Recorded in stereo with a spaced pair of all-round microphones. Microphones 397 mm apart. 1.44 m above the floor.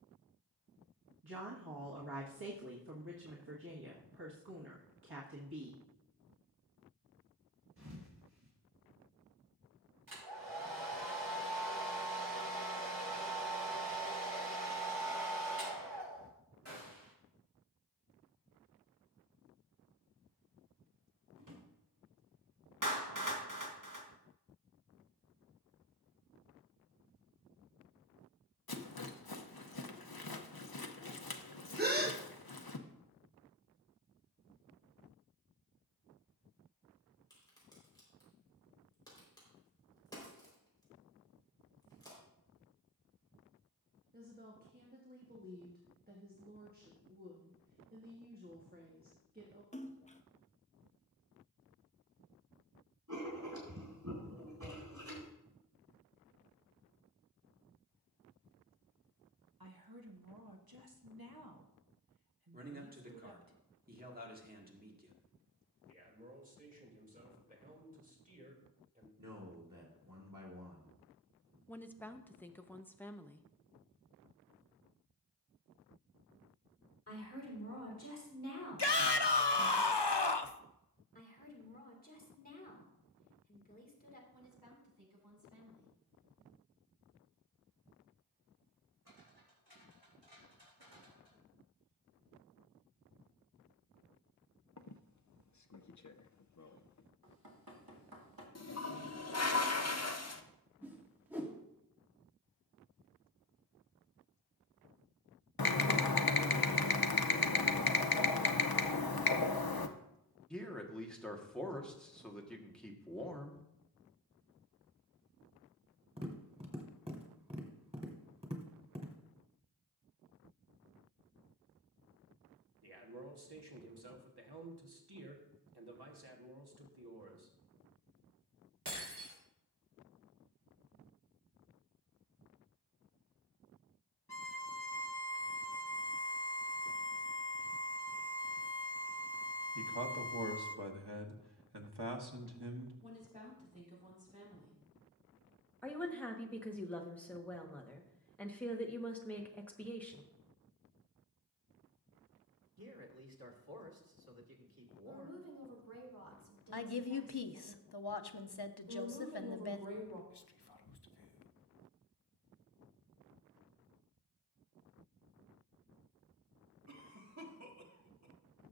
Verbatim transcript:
John Hall arrived safely from Richmond, Virginia, per schooner Captain B. Isabel candidly believed that his lordship would, in the usual phrase, get over. I heard him roar just now. And running up to the cart, he held out his hand to meet you. The Admiral stationed himself at the helm to steer, and know that one by one one is bound to think of one's family. I heard him roar just now. Get off! I heard him roar just now. And Billy stood up. One is bound to think of one's family. Sneaky chick. Well. Here at least are forests so that you can keep warm. The Admiral stationed himself at the helm to steer, and the Vice Admirals took the oars. He caught the horse by the head and fastened him. One is bound to think of one's family. Are you unhappy because you love him so well, Mother, and feel that you must make expiation? Here at least are forests so that you can keep warm. We're moving over gray rocks. I give you peace, the watchman said to Joseph and the Ben.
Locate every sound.
1.2 s a woman speaking: 70° right (ahead or behind), 1.7 m
7.8 s a thud: 70° right (ahead or behind), 4 m
10.1 s a hair dryer: 70° right (ahead or behind), 5.5 m
16.6 s a gunshot: 85° right, 3 m
21.4 s a drawer: 50° right (ahead or behind), 2.5 m
22.8 s a clap: 50° right (ahead or behind), 1.7 m
28.7 s a rattle: 65° left (ahead or behind), 0.9 m
31.8 s a gasp: 25° right (ahead or behind), 1.0 m
37.3 s a crack: 10° left (ahead or behind), 4.5 m
44.1 s a woman speaking: 25° right (ahead or behind), 1.4 m
49.7 s a splash: 20° left (ahead or behind), 0.7 m
53.1 s writing: 50° right (ahead or behind), 4 m
59.6 s a woman speaking: 60° right (ahead or behind), 1.1 m
62.5 s a man speaking: 20° right (ahead or behind), 1.8 m
65.9 s a man speaking: 20° right (ahead or behind), 3 m
69.2 s a man speaking: 50° right (ahead or behind), 1.6 m
71.7 s a woman speaking: 5° left (ahead or behind), 0.6 m
77.1 s a woman speaking: 40° left (ahead or behind), 4 m
78.8 s a shout: 90° left, 0.8 m
81.2 s a woman speaking: 20° left (ahead or behind), 2 m
84.3 s a woman speaking: 75° right (ahead or behind), 6.5 m
89.0 s footsteps: 65° right (ahead or behind), 6 m; by 91.4 s 70° right (ahead or behind), 6 m
94.8 s a squeak: 45° left (ahead or behind), 0.5 m
97.2 s knocking: 60° right (ahead or behind), 1.9 m
98.5 s a toilet flushing: 40° left (ahead or behind), 0.7 m
100.8 s a whoosh: 5° right (ahead or behind), 1.3 m
105.6 s typing on a keyboard: 60° left (ahead or behind), 0.7 m
110.5 s a man speaking: centre (ahead or behind), 1.4 m
116.2 s tapping: 15° right (ahead or behind), 1.5 m
122.8 s a man speaking: 75° right (ahead or behind), 1.4 m
128.8 s breaking glass: 55° right (ahead or behind), 3.5 m
134.3 s a violin: 80° left, 1.3 m
139.8 s a man speaking: 70° right (ahead or behind), 1.4 m
143.0 s a woman speaking: 20° right (ahead or behind), 4.5 m
145.8 s a woman speaking: 5° left (ahead or behind), 1.3 m
152.8 s a man speaking: 60° right (ahead or behind), 2.0 m
155.1 s a woman speaking: 60° right (ahead or behind), 3 m
156.7 s a woman speaking: 70° left (ahead or behind), 0.7 m
158.9 s a woman speaking: 75° right (ahead or behind), 4.5 m
160.3 s whispering: 75° left (ahead or behind), 0.6 m
166.9 s a cough: 40° right (ahead or behind), 1.7 m